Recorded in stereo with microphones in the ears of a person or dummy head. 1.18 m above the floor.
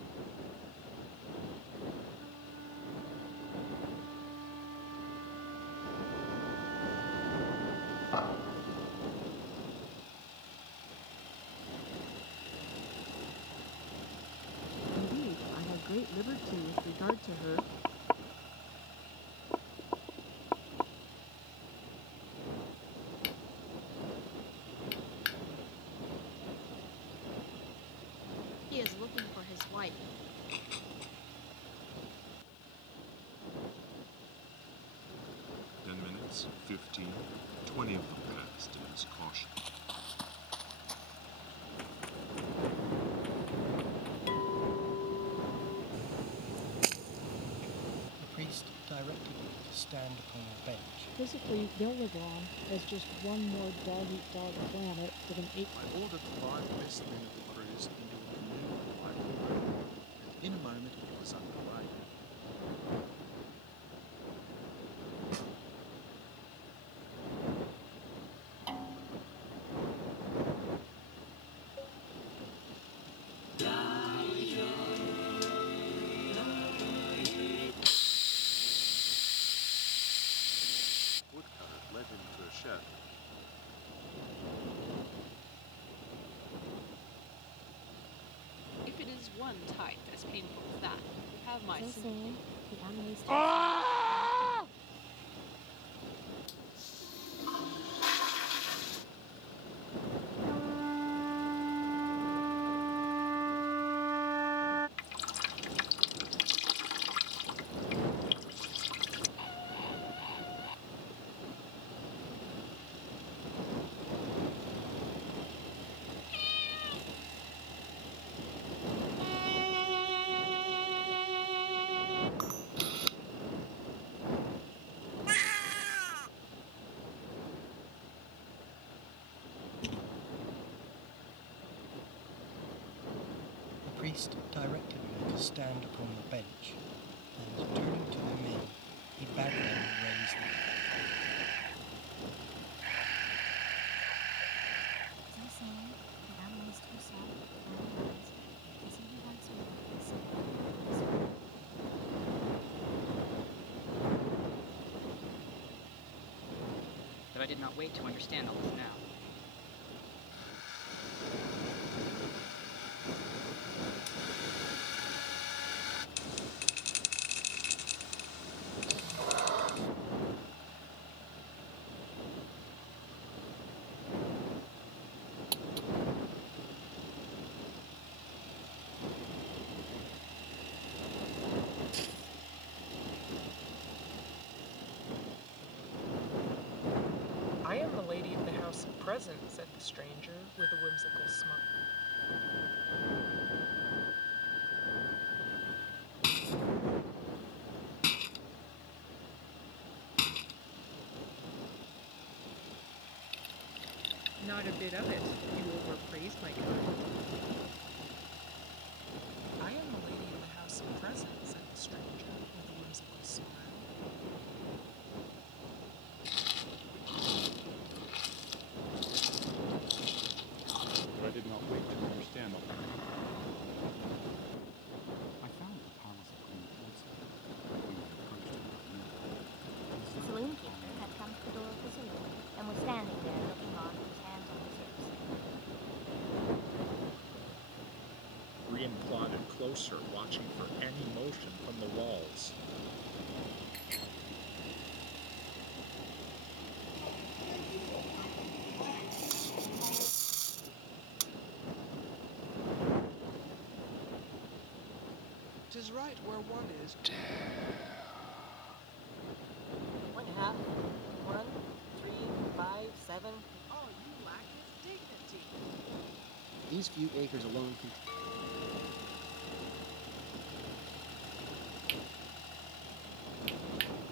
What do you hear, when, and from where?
2.2 s a flute: 75° right (ahead or behind)
8.1 s an explosion: 20° left (ahead or behind)
14.9 s a woman speaking: 85° left
16.8 s knocking: 15° left (ahead or behind)
23.2 s cutlery clinking: 80° left
28.7 s a woman speaking: 55° left (ahead or behind)
30.3 s tearing paper: 60° left (ahead or behind)
35.9 s a man speaking: 75° right (ahead or behind)
39.6 s running footsteps: 5° left (ahead or behind)
44.3 s a clink: 40° left (ahead or behind)
45.9 s a splash: 45° right (ahead or behind)
48.2 s a man speaking: 35° right (ahead or behind)
51.2 s a woman speaking: 40° left (ahead or behind)
55.8 s a man speaking: 55° right (ahead or behind)
65.3 s a snare drum: 50° right (ahead or behind)
68.7 s a snare drum: 10° right (ahead or behind)
71.8 s a cowbell: 15° left (ahead or behind)
73.6 s singing: 70° left (ahead or behind)
77.8 s a hiss: 60° left (ahead or behind)
81.3 s a man speaking: 70° left (ahead or behind)
88.9 s a woman speaking: 55° left (ahead or behind)
91.7 s a woman speaking: 25° right (ahead or behind)
93.3 s a scream: centre (ahead or behind)
96.5 s a toilet flushing: 60° left (ahead or behind)
100.5 s a flute: 15° right (ahead or behind)
105.0 s dripping: 65° left (ahead or behind)
109.4 s a scream: 25° left (ahead or behind)
116.3 s a cat meowing: 40° left (ahead or behind)
119.2 s a violin: 25° right (ahead or behind)
122.4 s a camera shutter: 30° right (ahead or behind)
125.3 s a baby crying: 55° right (ahead or behind)
129.8 s a thud: 35° left (ahead or behind)
133.8 s a man speaking: 45° right (ahead or behind)
139.4 s a camera shutter: 60° right (ahead or behind)
145.3 s a woman speaking: 55° right (ahead or behind)
157.3 s a man speaking: 60° left (ahead or behind)
160.3 s a blender: 70° left (ahead or behind)
166.2 s a bell: 60° left (ahead or behind)
168.9 s a cat meowing: 60° right (ahead or behind)
175.5 s crumpling: 25° right (ahead or behind)
181.9 s a gunshot: 80° right
187.6 s a woman speaking: centre (ahead or behind)
190.6 s a flute: 45° left (ahead or behind)
196.2 s a rattle: 45° left (ahead or behind)
203.1 s a crack: 10° left (ahead or behind)
204.4 s a woman speaking: 15° right (ahead or behind)
209.6 s a woman speaking: 85° right
216.2 s chewing: 65° left (ahead or behind)
221.2 s a man speaking: 45° right (ahead or behind)
222.7 s an explosion: 20° left (ahead or behind)
225.4 s a man speaking: 45° left (ahead or behind)
230.2 s a woman speaking: 5° right (ahead or behind)
238.7 s a man speaking: 40° right (ahead or behind)
243.7 s a bicycle bell: centre (ahead or behind)
247.0 s a bird: 50° left (ahead or behind)
249.1 s tape being pulled: 70° right (ahead or behind)
255.7 s a woman speaking: 35° right (ahead or behind)
257.0 s whispering: centre (ahead or behind)
260.1 s a man speaking: 25° right (ahead or behind)
263.7 s a woman speaking: 55° right (ahead or behind)
266.7 s a man speaking: 80° right
268.1 s a clink: 65° left (ahead or behind)
271.9 s cutlery clinking: 40° right (ahead or behind)